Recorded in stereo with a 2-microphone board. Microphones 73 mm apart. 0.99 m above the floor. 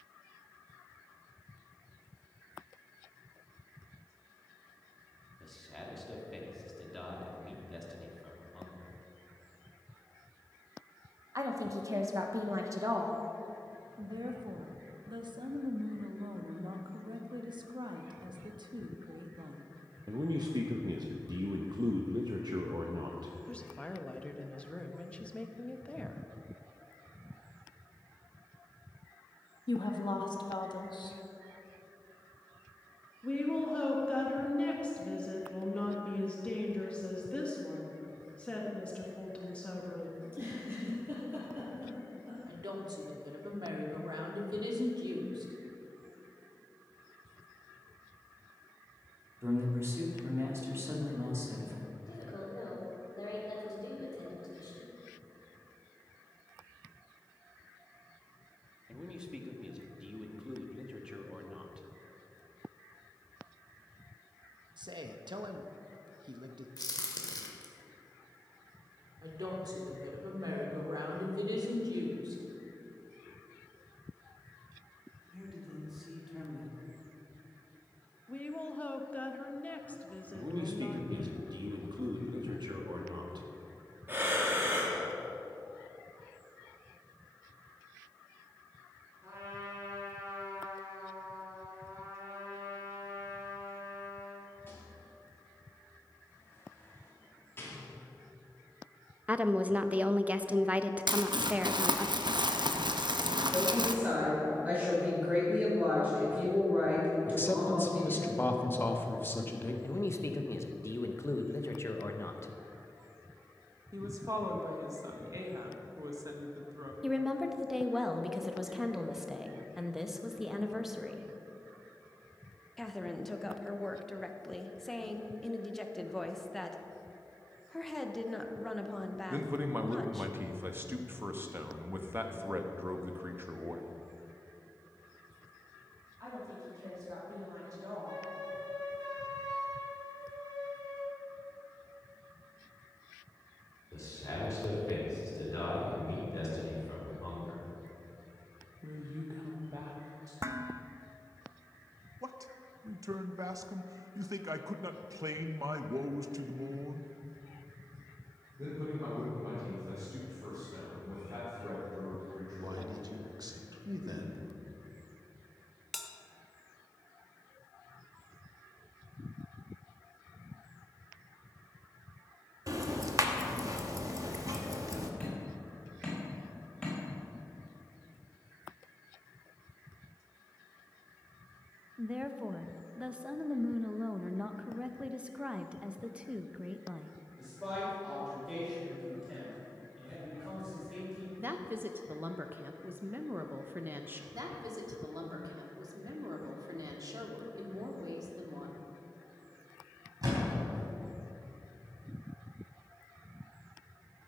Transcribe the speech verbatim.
The saddest of fates is to die and meet destiny from hunger. I don't think he cares about being liked at all. Therefore, the sun and the moon alone are not correctly described as the two great light. And when you speak of music, do you include literature or not? There's a fire lighted in his room, and she's making it there. You have lost Valdos. We will hope that her next visit will not be as dangerous as this one, said Mister Fulton soberly. I don't see the bit of a merry-go-round if it isn't used. During the pursuit, her master suddenly lost sight of her. Difficult, no. There ain't nothing to do but tend to mission. And when you speak of music, do you include literature or not? Say, tell him he licked it. I don't see the bit of a merry-go-round if it isn't used. Where did the sea terminate? We will hope that her next visit. When you speak of music, do you include literature or not? Adam was not the only guest invited to come upstairs on us. Looking aside, I shall be greatly obliged if you will write acceptance of Mister Botham's offer of such a date. And when you speak of music, do you include literature or not? He was followed by his son Ahab, who ascended the throne. He remembered the day well because it was Candlemas Day, and this was the anniversary. Catherine took up her work directly, saying in a dejected voice that her head did not run upon back. Then putting my lip in my teeth, I stooped for a stone, and with that threat drove the creature away. I don't think he cares about being liked at all. The saddest of fates is to die and meet destiny from hunger. Will you come back? What? Returned Bascom? You think I could not plain my woes to the morn? Then putting my whip in my teeth, I stooped for a stone, and with that threat drove the creature. Why did you accept me then? Therefore, the sun and the moon alone are not correctly described as the two great lights. Despite altercation and contempt, it had become since eighteen... That visit to the lumber camp was memorable for Nan Sh That visit to the lumber camp was memorable for Nan Sherwood in more ways than one.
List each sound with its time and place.
5.4 s a man speaking: 5° left (ahead or behind), 2.5 m
11.3 s a woman speaking: 45° right (ahead or behind), 1.0 m
14.0 s a woman speaking: 80° right, 1.1 m
20.1 s a man speaking: 65° right (ahead or behind), 0.8 m
23.5 s a woman speaking: 15° left (ahead or behind), 0.8 m
29.7 s a woman speaking: 75° left (ahead or behind), 1.3 m
33.2 s a woman speaking: 15° left (ahead or behind), 1.4 m
40.2 s a giggle: 30° right (ahead or behind), 4 m
42.5 s a woman speaking: 65° right (ahead or behind), 1.9 m
49.4 s a man speaking: 35° right (ahead or behind), 2 m
52.0 s a woman speaking: 60° left (ahead or behind), 3 m
58.9 s a man speaking: 10° right (ahead or behind), 1.3 m
64.8 s a man speaking: 75° right (ahead or behind), 0.8 m
66.8 s a crack: 60° left (ahead or behind), 1.6 m
69.2 s a woman speaking: 60° right (ahead or behind), 2.5 m
75.3 s a man speaking: 5° right (ahead or behind), 3 m
78.3 s a woman speaking: 20° left (ahead or behind), 0.8 m
80.3 s a man speaking: 70° right (ahead or behind), 1.6 m
84.1 s breathing: 30° right (ahead or behind), 1.7 m
89.2 s a trumpet: 40° right (ahead or behind), 3.5 m
94.7 s a rattle: 30° left (ahead or behind), 2 m
99.3 s a woman speaking: 20° right (ahead or behind), 0.6 m
101.1 s crumpling: 75° right (ahead or behind), 0.6 m
103.5 s a woman speaking: 20° right (ahead or behind), 5 m
107.3 s a man speaking: 30° left (ahead or behind), 1.2 m
109.8 s a man speaking: 35° left (ahead or behind), 0.9 m
113.9 s a woman speaking: 45° right (ahead or behind), 1.4 m
117.0 s a woman speaking: 5° right (ahead or behind), 1.0 m
122.8 s a woman speaking: 5° left (ahead or behind), 0.9 m
129.3 s a man speaking: 30° right (ahead or behind), 1.0 m
136.2 s a woman speaking: 50° right (ahead or behind), 2.5 m
138.1 s a flute: 70° right (ahead or behind), 4 m
143.9 s a man speaking: 45° left (ahead or behind), 3.5 m
148.8 s a woman speaking: 50° right (ahead or behind), 1.1 m
150.4 s dishes clattering: 35° right (ahead or behind), 0.5 m
152.2 s a man speaking: 50° right (ahead or behind), 0.7 m
158.6 s a man speaking: 50° right (ahead or behind), 4 m
162.5 s a man speaking: 60° right (ahead or behind), 1.4 m
165.9 s a bell: centre (ahead or behind), 0.8 m
172.7 s ticking: 50° right (ahead or behind), 1.0 m
175.2 s hammering: 10° left (ahead or behind), 4 m
182.0 s a woman speaking: 15° right (ahead or behind), 0.6 m
187.4 s a man speaking: 10° right (ahead or behind), 4.5 m
191.4 s a woman speaking: 30° right (ahead or behind), 0.5 m
194.3 s a woman speaking: 55° right (ahead or behind), 1.7 m
200.2 s a thud: 55° right (ahead or behind), 3.5 m